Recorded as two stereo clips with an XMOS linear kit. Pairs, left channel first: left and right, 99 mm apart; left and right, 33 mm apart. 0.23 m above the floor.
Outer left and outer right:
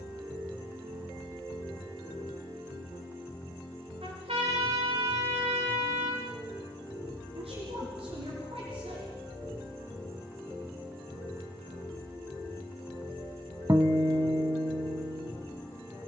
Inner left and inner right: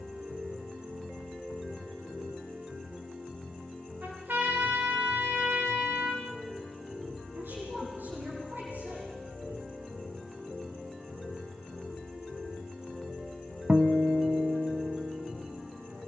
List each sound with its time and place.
4.0 s a trumpet: 80° right, 4.5 m
7.3 s a woman speaking: 80° right, 7.5 m
13.7 s a guitar: 40° right (ahead or behind), 1.1 m